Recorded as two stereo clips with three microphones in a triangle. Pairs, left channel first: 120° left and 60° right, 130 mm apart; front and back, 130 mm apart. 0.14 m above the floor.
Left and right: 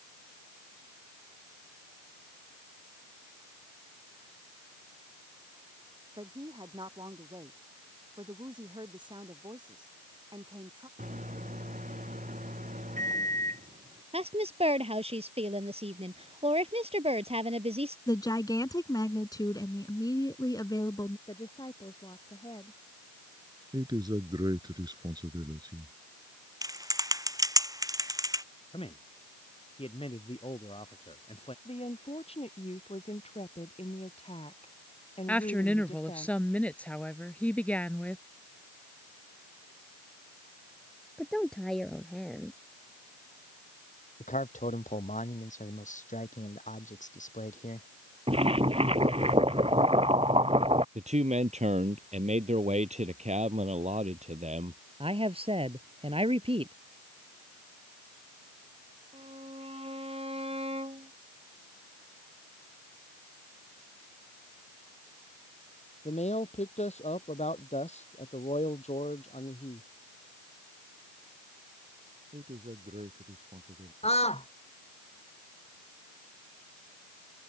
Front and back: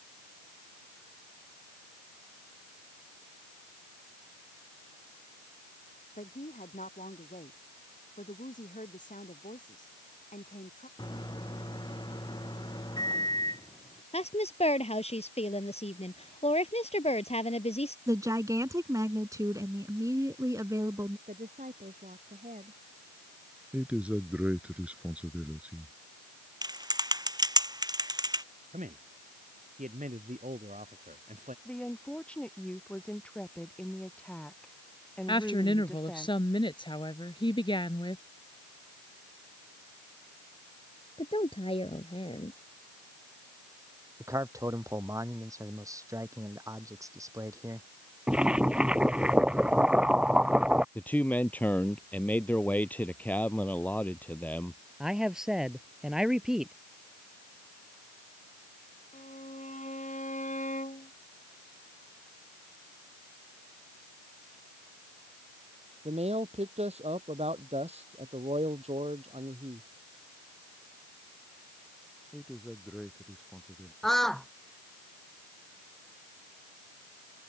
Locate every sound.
6.2 s a woman speaking: 5° right
11.0 s a microwave: 55° right
14.1 s a woman speaking: 30° right
18.1 s a woman speaking: 145° left
21.3 s a woman speaking: 175° left
23.7 s a man speaking: 105° right
26.6 s typing on a keyboard: 120° right
28.7 s a man speaking: 165° left
31.6 s a woman speaking: 80° left
35.3 s a woman speaking: 45° left
41.2 s a woman speaking: 35° left
44.2 s a man speaking: 115° left
48.3 s boiling: 95° right
51.0 s a man speaking: 75° right
55.0 s a man speaking: 95° right
59.1 s a violin: 20° right
66.0 s a man speaking: 145° left
72.3 s a man speaking: 90° right
74.0 s a scream: 85° left